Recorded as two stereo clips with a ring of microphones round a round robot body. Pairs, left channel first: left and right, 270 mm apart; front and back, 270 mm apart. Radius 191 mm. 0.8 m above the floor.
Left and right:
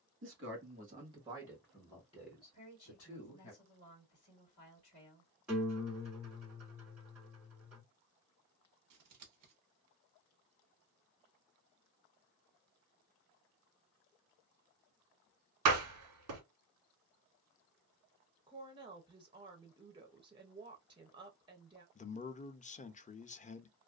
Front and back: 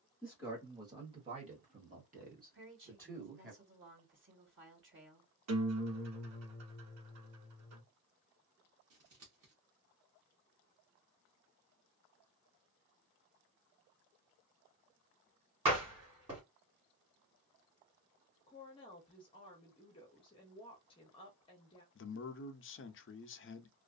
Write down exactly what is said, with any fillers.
This garden was undivided from Lovedo's. Prairie the two nestled have... along the single-file trail. Coronel put his arm in Udo's and walked him up and down. The murdered sentries had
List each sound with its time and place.
0.2 s a man speaking: 95° right, 1.3 m; by 3.5 s 125° left, 1.7 m
2.5 s a woman speaking: 135° left, 1.5 m
5.5 s a guitar: 175° right, 1.6 m
8.9 s scissors: 125° right, 0.6 m
15.7 s a door slam: 105° right, 1.1 m
18.5 s a woman speaking: 45° right, 0.6 m
21.9 s a man speaking: 30° left, 0.5 m